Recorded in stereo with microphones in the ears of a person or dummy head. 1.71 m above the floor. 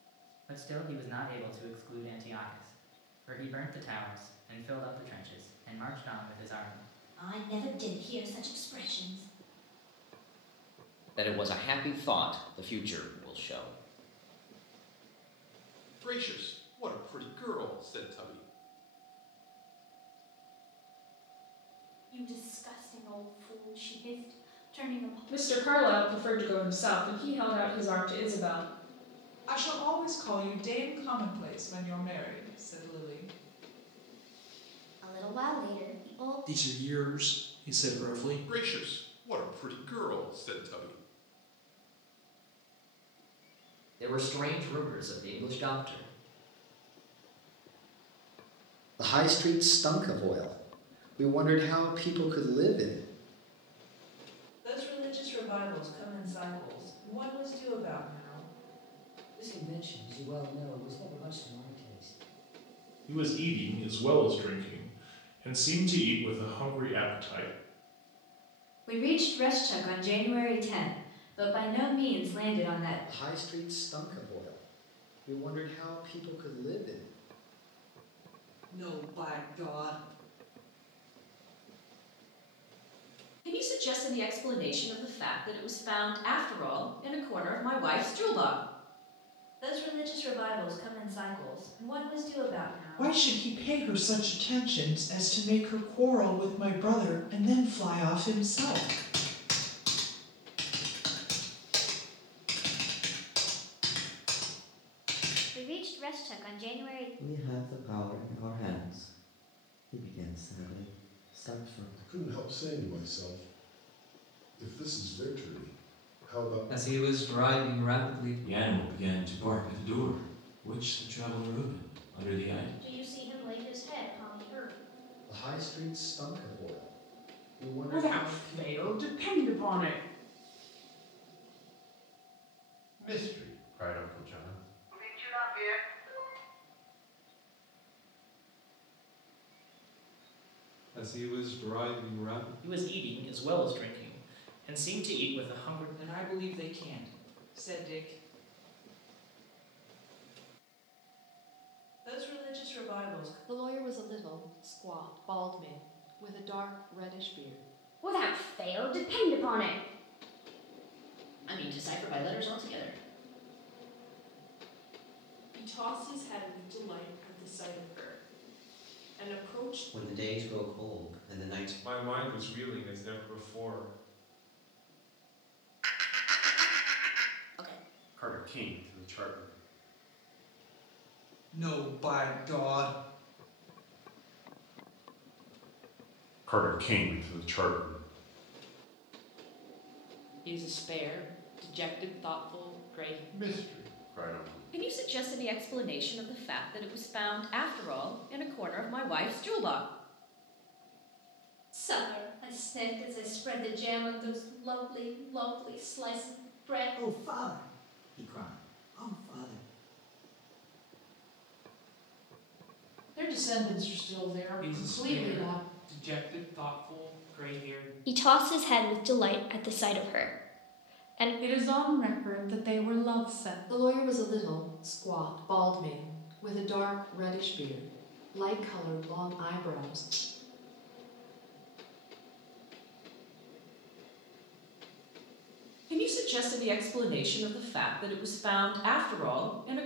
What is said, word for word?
But still he was not able to exclude Antiochus, for he burnt the towers, and filled up the trenches, and marched on with his army. I never did hear such expressions. That it was a happy thought, the future will show. Gracious, what a pretty girl, said Tubby. You disgusting old fool, she hissed, turning upon... Mister Carlyle preferred to go himself, and he held out his arm to Isabel. I shall always call you Dame Commonplace when you're married, said Lily. A little while later, the old... These are yours, he said roughly. Gracious, what a pretty girl, said Tubby. There were strange rumors of the English doctor. The high street stunk of oil. We wondered how people could live in it. Those religious revivals come in cycles. What was due about now? This convention, as you well know, was never much to my taste. He was eating as well as drinking, and seemed to eat with a hungry appetite. We reached Reschuk on January tenth, but by no means landed on that... The high street stunk of oil. We wondered how people could live in it. No, by God. Can you suggest any explanation of the fact that it was found, after all, in a corner of my wife's jewel box? Those religious revivals come in cycles, and what was due about now? Why should he pay her such attentions as to make her quarrel with my brother and then fly off himself? We reached Reschuk on January... We have the power in our hands, he began sadly. I couldn't help saying to myself, if this is victory, how about... As he was driving rapidly, the animal began to bark at the door, which the traveler opened under the eye. Do you see him lay his head upon the earth? The high street stunk of oil. You wonder Without fail, depend upon it. Mystery, cried Uncle John. Did you not hear? As he was driving rapidly. He was eating as well as drinking, and seemed to eat with a hunger. Then I believe they can't, said Dick. Those religious revivals. The lawyer was a little, squat, bald man, with a dark, reddish beard. Without fail, depend upon it. I mean, decipher by letters altogether. He tossed his head with delight at the sight of her, and approached... When the days grow cold, and the nights... My mind was reeling as never before. Okay. Carter came through the chart room. No, by God. Carter came into the chart room. He is a spare, dejected, thoughtful, gray... Mystery, cried Uncle. Can you suggest any explanation of the fact that it was found, after all, in a corner of my wife's jewel box? Sire, I sniffed as I spread the jam on those lovely, lovely slices of bread. Oh, Father, he cried. Oh, Father. Their descendants are still there, completely not dejected, thoughtful, gray-haired. He tossed his head with delight at the sight of her. And it is on record that they were love-set. The lawyer was a little, squat, bald man, with a dark, reddish beard, light-colored, long eyebrows. Can you suggest any explanation of the fact that it was found, after all, in a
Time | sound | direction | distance
0.5 | a man speaking | 75° right (ahead or behind) | 1.1 m
7.2 | a woman speaking | 25° right (ahead or behind) | 1.6 m
11.2 | a man speaking | 25° left (ahead or behind) | 0.5 m
16.0 | a man speaking | 25° left (ahead or behind) | 0.8 m
22.1 | a woman speaking | 5° left (ahead or behind) | 1.9 m
25.3 | a woman speaking | 50° left (ahead or behind) | 0.7 m
29.5 | a woman speaking | 40° left (ahead or behind) | 1.1 m
35.0 | a woman speaking | 55° right (ahead or behind) | 0.8 m
36.5 | a woman speaking | 60° right (ahead or behind) | 1.1 m
38.5 | a man speaking | 55° left (ahead or behind) | 0.8 m
44.0 | a man speaking | 45° right (ahead or behind) | 1.3 m
49.0 | a man speaking | 55° right (ahead or behind) | 0.7 m
54.6 | a woman speaking | 50° left (ahead or behind) | 1.7 m
59.4 | a man speaking | 15° left (ahead or behind) | 2 m
63.1 | a man speaking | 30° right (ahead or behind) | 0.6 m
68.9 | a woman speaking | 60° left (ahead or behind) | 1.6 m
73.1 | a man speaking | 50° left (ahead or behind) | 1.0 m
78.7 | a woman speaking | 65° right (ahead or behind) | 1.1 m
83.5 | a woman speaking | 70° left (ahead or behind) | 1.2 m
89.6 | a woman speaking | 5° left (ahead or behind) | 2.5 m
93.0 | a woman speaking | 60° left (ahead or behind) | 1.2 m
98.6 | typing on a keyboard | 20° left (ahead or behind) | 0.5 m
105.5 | a woman speaking | 5° left (ahead or behind) | 0.6 m
107.2 | a man speaking | 60° left (ahead or behind) | 0.5 m
112.0 | a man speaking | 10° left (ahead or behind) | 1.8 m
116.7 | a man speaking | 55° left (ahead or behind) | 1.2 m
118.4 | a man speaking | 50° left (ahead or behind) | 1.0 m
122.8 | a woman speaking | 15° right (ahead or behind) | 1.9 m
125.3 | a man speaking | 15° left (ahead or behind) | 2.5 m
127.9 | a woman speaking | 25° left (ahead or behind) | 1.2 m
133.0 | a man speaking | 10° left (ahead or behind) | 2 m
134.9 | a man speaking | 30° right (ahead or behind) | 1.6 m
140.9 | a man speaking | 15° left (ahead or behind) | 1.5 m
142.6 | a man speaking | 45° right (ahead or behind) | 0.7 m
146.0 | a woman speaking | 5° left (ahead or behind) | 1.9 m
152.1 | a woman speaking | 20° left (ahead or behind) | 2 m
153.5 | a woman speaking | 30° right (ahead or behind) | 0.6 m
158.0 | a woman speaking | 10° left (ahead or behind) | 0.5 m
161.5 | a man speaking | 45° left (ahead or behind) | 0.8 m
165.6 | a woman speaking | 50° left (ahead or behind) | 0.9 m
169.9 | a man speaking | 25° right (ahead or behind) | 1.1 m
171.8 | a man speaking | 10° right (ahead or behind) | 1.3 m
175.8 | laughter | 85° right | 0.6 m
178.2 | a man speaking | 70° right (ahead or behind) | 1.2 m
181.5 | a woman speaking | 75° left (ahead or behind) | 1.1 m
186.5 | a man speaking | 25° left (ahead or behind) | 0.6 m
190.4 | a woman speaking | 30° left (ahead or behind) | 0.7 m
193.3 | a man speaking | 15° right (ahead or behind) | 0.9 m
194.7 | a woman speaking | 10° left (ahead or behind) | 0.7 m
201.7 | a woman speaking | 25° right (ahead or behind) | 1.6 m
206.9 | a man speaking | 15° left (ahead or behind) | 1.2 m
213.2 | a woman speaking | 5° left (ahead or behind) | 2.5 m
214.6 | a woman speaking | 50° right (ahead or behind) | 2 m
218.1 | a woman speaking | 35° left (ahead or behind) | 0.5 m
221.4 | a woman speaking | 30° right (ahead or behind) | 0.5 m
223.7 | a woman speaking | 70° left (ahead or behind) | 1.3 m
230.1 | cutlery clinking | 15° left (ahead or behind) | 2.5 m
235.9 | a woman speaking | 20° right (ahead or behind) | 0.8 m